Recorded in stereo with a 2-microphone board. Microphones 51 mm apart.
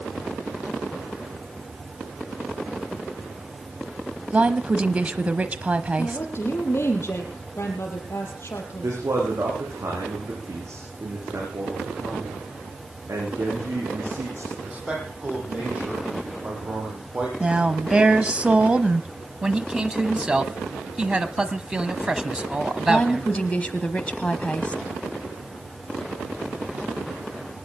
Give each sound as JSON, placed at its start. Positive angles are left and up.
{"t": 4.3, "sound": "a woman speaking", "side_deg": -30, "distance_m": 1.1}
{"t": 6.0, "sound": "a woman speaking", "side_deg": 60, "distance_m": 6.0}
{"t": 8.8, "sound": "a man speaking", "side_deg": -70, "distance_m": 9.0}
{"t": 14.7, "sound": "a man speaking", "side_deg": -25, "distance_m": 9.0}
{"t": 17.4, "sound": "a woman speaking", "side_deg": -25, "distance_m": 1.1}
{"t": 19.4, "sound": "a man speaking", "side_deg": -20, "distance_m": 1.2}
{"t": 22.9, "sound": "a woman speaking", "side_deg": 25, "distance_m": 1.3}